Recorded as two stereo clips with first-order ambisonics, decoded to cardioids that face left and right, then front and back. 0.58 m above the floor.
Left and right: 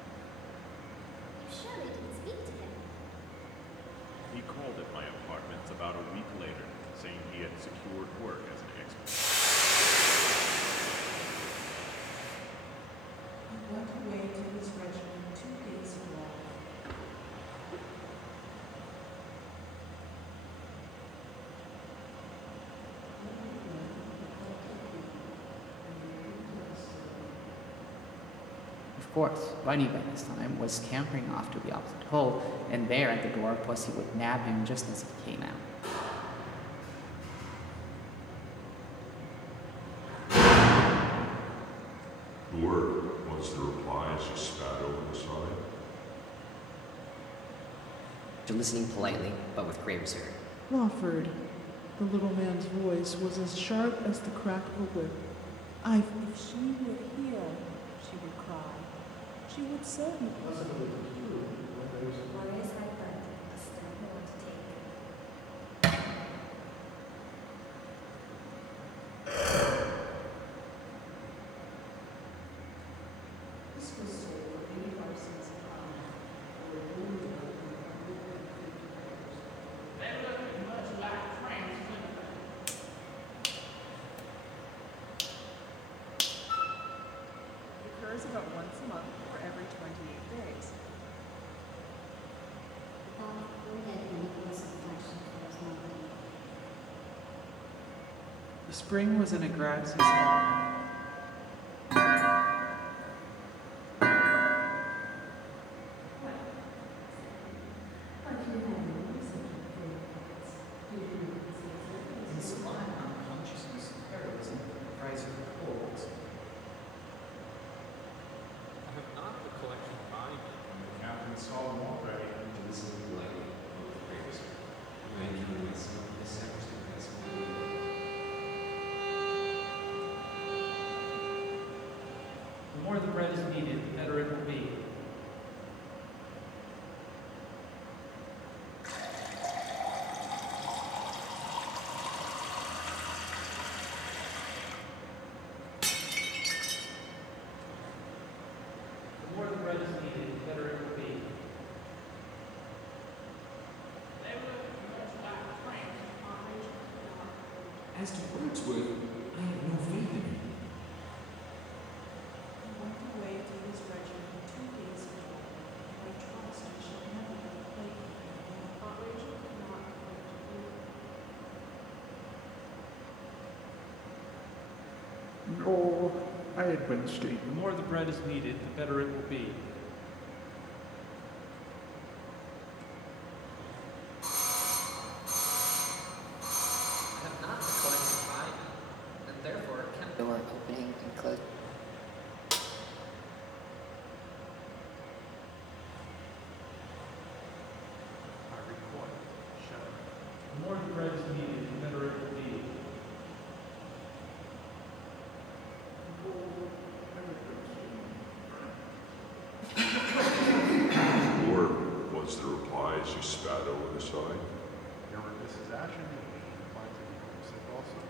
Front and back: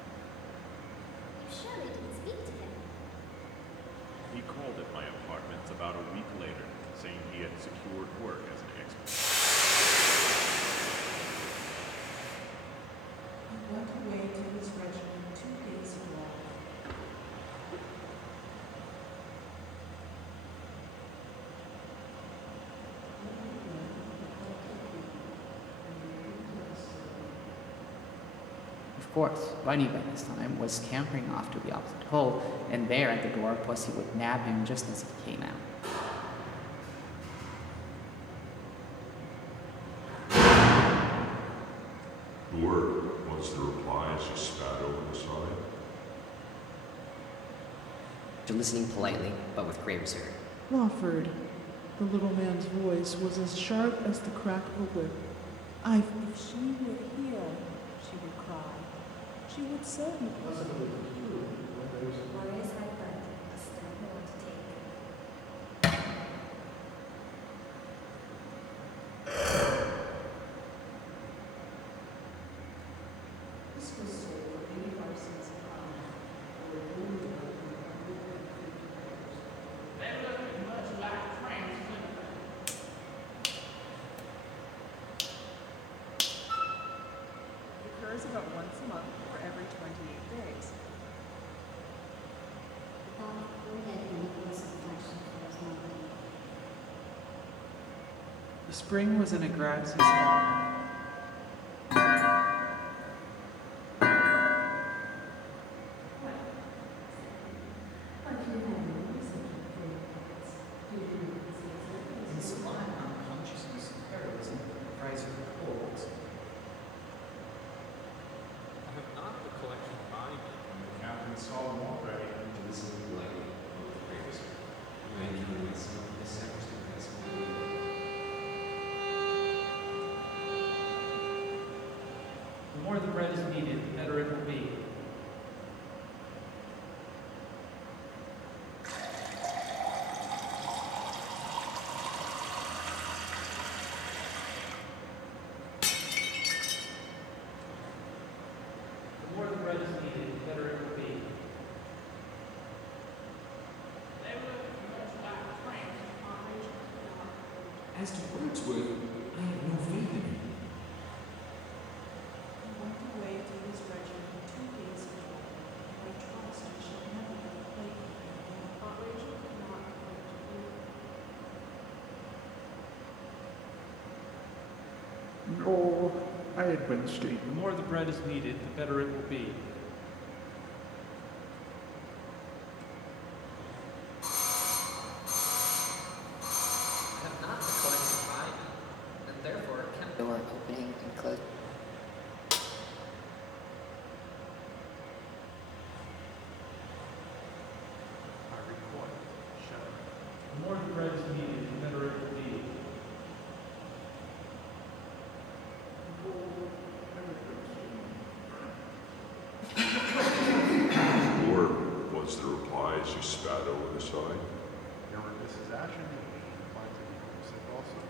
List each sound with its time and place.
1.4 s a woman speaking: 10° right, 1.8 m
4.3 s a man speaking: 130° left, 0.7 m
9.1 s a hiss: 85° left, 4 m
13.5 s a woman speaking: 155° left, 4.5 m
16.8 s a splash: straight behind, 1.1 m
23.2 s a woman speaking: 85° left, 2.5 m
29.0 s a man speaking: 40° left, 0.6 m
35.8 s a door slam: 115° left, 5 m
42.5 s a man speaking: 165° left, 2.0 m
48.5 s a man speaking: 30° left, 0.7 m
50.7 s a woman speaking: 145° left, 0.6 m
56.2 s a woman speaking: 55° right, 0.8 m
60.4 s a man speaking: 125° left, 1.4 m
62.3 s a woman speaking: 115° left, 2.5 m
65.8 s a thud: 50° right, 1.3 m
69.3 s breathing: 85° left, 1.8 m
73.8 s a woman speaking: 120° left, 3.5 m
79.9 s a woman speaking: 100° left, 4.5 m
82.7 s a finger snap: 60° left, 0.5 m
86.5 s a flute: 100° left, 1.7 m
87.8 s a woman speaking: 35° left, 0.9 m
93.0 s a woman speaking: 80° left, 5 m
98.7 s a woman speaking: straight behind, 0.8 m
100.0 s a clunk: 30° right, 0.9 m
106.2 s a woman speaking: 150° left, 4.5 m
112.3 s a man speaking: 140° left, 3.5 m
118.9 s a man speaking: 50° right, 1.1 m
120.7 s a man speaking: 95° left, 3.5 m
122.5 s a man speaking: 80° left, 5 m
127.2 s a violin: 145° right, 0.6 m
132.7 s a man speaking: 120° left, 2.5 m
138.8 s a running tap: 135° left, 1.0 m
145.8 s dishes clattering: 5° left, 1.0 m
149.2 s a man speaking: 25° left, 1.8 m
154.2 s a woman speaking: 60° left, 2.5 m
156.2 s a woman speaking: 140° left, 3 m
157.9 s a man speaking: 55° left, 4 m
162.6 s a woman speaking: 130° left, 1.6 m
168.8 s a woman speaking: 30° left, 1.4 m
175.5 s a man speaking: 150° left, 0.6 m
177.5 s a man speaking: 55° left, 0.8 m
184.2 s a doorbell: 30° left, 3.5 m
187.2 s a man speaking: 5° right, 1.9 m
190.2 s a microwave: 55° right, 0.5 m
192.5 s a snare drum: 15° left, 0.7 m
198.5 s a man speaking: 175° right, 1.4 m
200.5 s a man speaking: 150° left, 2.5 m
206.0 s a man speaking: 80° left, 4.5 m
209.6 s throat clearing: 50° left, 4.5 m
211.4 s a man speaking: 25° left, 1.2 m
215.1 s a man speaking: 160° right, 1.0 m